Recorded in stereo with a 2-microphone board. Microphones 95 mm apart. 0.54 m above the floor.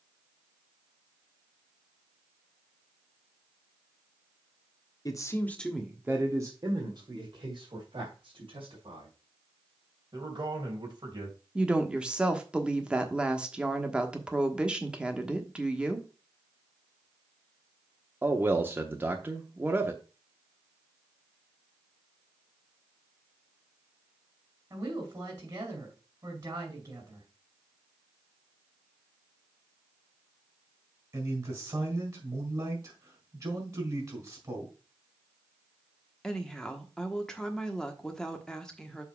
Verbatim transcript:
It seems to me that it is eminently a case for facts to testify. They were gone and would forget. You don't yourself believe that last yarn about the Prohibition candidate, do you? Oh, well, said the doctor, what of it? And we will fly together, or die together. And in the silent moonlight, John Dolittle spoke. Anyhow, I will try my luck without asking her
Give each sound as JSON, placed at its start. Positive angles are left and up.
{"t": 5.0, "sound": "a man speaking", "side_deg": 40, "distance_m": 1.3}
{"t": 10.1, "sound": "a man speaking", "side_deg": -50, "distance_m": 3.0}
{"t": 11.6, "sound": "a woman speaking", "side_deg": -10, "distance_m": 1.1}
{"t": 18.2, "sound": "a man speaking", "side_deg": -20, "distance_m": 0.9}
{"t": 24.7, "sound": "a woman speaking", "side_deg": -40, "distance_m": 5.0}
{"t": 31.1, "sound": "a man speaking", "side_deg": -35, "distance_m": 3.5}
{"t": 36.2, "sound": "a woman speaking", "side_deg": 5, "distance_m": 1.1}